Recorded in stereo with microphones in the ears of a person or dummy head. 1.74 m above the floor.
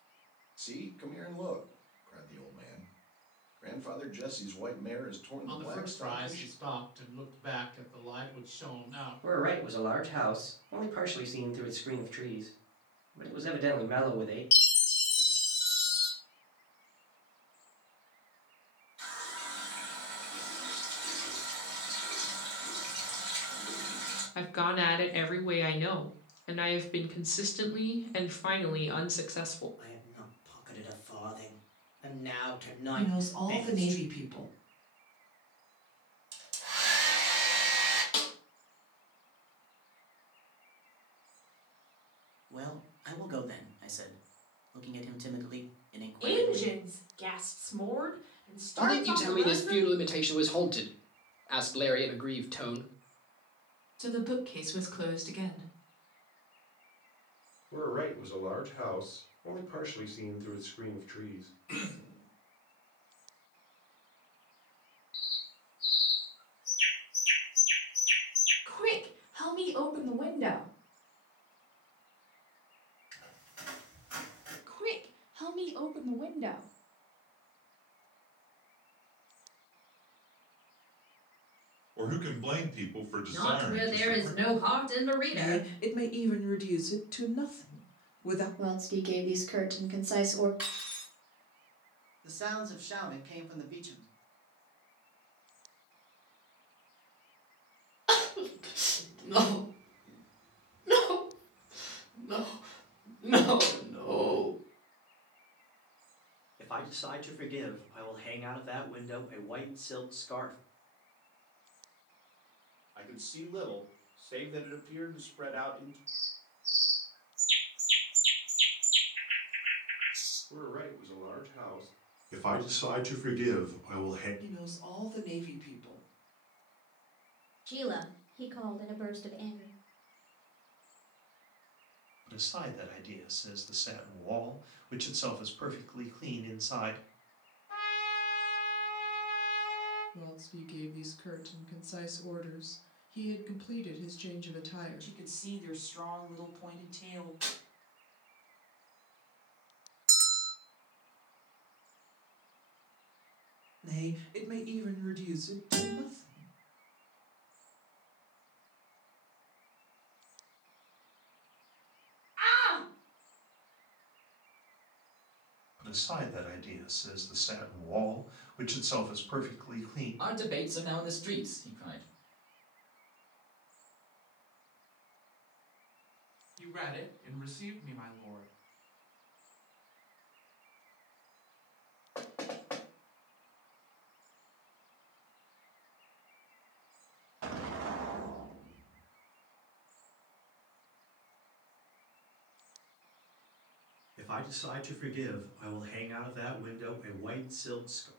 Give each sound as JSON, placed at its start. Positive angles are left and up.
{"t": 0.6, "sound": "a man speaking", "side_deg": 0, "distance_m": 1.3}
{"t": 5.5, "sound": "a man speaking", "side_deg": -5, "distance_m": 1.7}
{"t": 9.2, "sound": "a man speaking", "side_deg": -55, "distance_m": 0.8}
{"t": 14.5, "sound": "a chime", "side_deg": 70, "distance_m": 0.9}
{"t": 19.0, "sound": "a running tap", "side_deg": -30, "distance_m": 1.5}
{"t": 24.4, "sound": "a woman speaking", "side_deg": 60, "distance_m": 0.6}
{"t": 29.8, "sound": "a man speaking", "side_deg": 55, "distance_m": 0.7}
{"t": 33.0, "sound": "a woman speaking", "side_deg": -15, "distance_m": 1.9}
{"t": 36.3, "sound": "a hair dryer", "side_deg": -70, "distance_m": 1.1}
{"t": 38.1, "sound": "a snare drum", "side_deg": 35, "distance_m": 0.6}
{"t": 42.5, "sound": "a man speaking", "side_deg": -65, "distance_m": 0.6}
{"t": 46.2, "sound": "a woman speaking", "side_deg": -20, "distance_m": 1.7}
{"t": 48.8, "sound": "a man speaking", "side_deg": 10, "distance_m": 0.6}
{"t": 54.0, "sound": "a woman speaking", "side_deg": 0, "distance_m": 1.7}
{"t": 57.7, "sound": "a man speaking", "side_deg": 70, "distance_m": 1.1}
{"t": 61.7, "sound": "throat clearing", "side_deg": 55, "distance_m": 1.4}
{"t": 65.1, "sound": "a bird", "side_deg": 70, "distance_m": 1.2}
{"t": 68.7, "sound": "a woman speaking", "side_deg": -50, "distance_m": 1.4}
{"t": 73.1, "sound": "a squeak", "side_deg": -15, "distance_m": 1.8}
{"t": 74.7, "sound": "a woman speaking", "side_deg": -35, "distance_m": 0.5}
{"t": 82.0, "sound": "a man speaking", "side_deg": -35, "distance_m": 0.9}
{"t": 83.3, "sound": "a woman speaking", "side_deg": -10, "distance_m": 1.9}
{"t": 85.3, "sound": "a woman speaking", "side_deg": 50, "distance_m": 0.5}
{"t": 88.6, "sound": "a woman speaking", "side_deg": -60, "distance_m": 0.9}
{"t": 90.6, "sound": "cutlery clinking", "side_deg": -5, "distance_m": 1.9}
{"t": 92.2, "sound": "a man speaking", "side_deg": -65, "distance_m": 0.8}
{"t": 98.1, "sound": "crying", "side_deg": 0, "distance_m": 1.3}
{"t": 103.6, "sound": "a snare drum", "side_deg": -5, "distance_m": 1.8}
{"t": 106.6, "sound": "a man speaking", "side_deg": 10, "distance_m": 1.0}
{"t": 113.0, "sound": "a man speaking", "side_deg": -30, "distance_m": 1.3}
{"t": 116.1, "sound": "a bird", "side_deg": -35, "distance_m": 0.8}
{"t": 120.5, "sound": "a man speaking", "side_deg": -65, "distance_m": 0.8}
{"t": 122.3, "sound": "a man speaking", "side_deg": -65, "distance_m": 1.7}
{"t": 124.4, "sound": "a woman speaking", "side_deg": 45, "distance_m": 1.0}
{"t": 127.7, "sound": "a woman speaking", "side_deg": -10, "distance_m": 0.8}
{"t": 132.3, "sound": "a man speaking", "side_deg": -50, "distance_m": 0.8}
{"t": 137.7, "sound": "a trumpet", "side_deg": 50, "distance_m": 1.3}
{"t": 140.1, "sound": "a woman speaking", "side_deg": 85, "distance_m": 0.8}
{"t": 145.0, "sound": "a woman speaking", "side_deg": 10, "distance_m": 1.4}
{"t": 147.4, "sound": "tearing paper", "side_deg": -5, "distance_m": 1.7}
{"t": 150.1, "sound": "a bell", "side_deg": -50, "distance_m": 0.6}
{"t": 153.8, "sound": "a woman speaking", "side_deg": -60, "distance_m": 0.9}
{"t": 155.7, "sound": "a guitar", "side_deg": -70, "distance_m": 0.6}
{"t": 162.4, "sound": "a shout", "side_deg": -50, "distance_m": 1.0}
{"t": 165.8, "sound": "a man speaking", "side_deg": -15, "distance_m": 1.7}
{"t": 170.2, "sound": "a man speaking", "side_deg": -20, "distance_m": 1.0}
{"t": 176.6, "sound": "a woman speaking", "side_deg": -5, "distance_m": 1.6}
{"t": 182.2, "sound": "knocking", "side_deg": 15, "distance_m": 0.5}
{"t": 187.4, "sound": "an explosion", "side_deg": -85, "distance_m": 0.6}
{"t": 194.2, "sound": "a man speaking", "side_deg": -70, "distance_m": 1.8}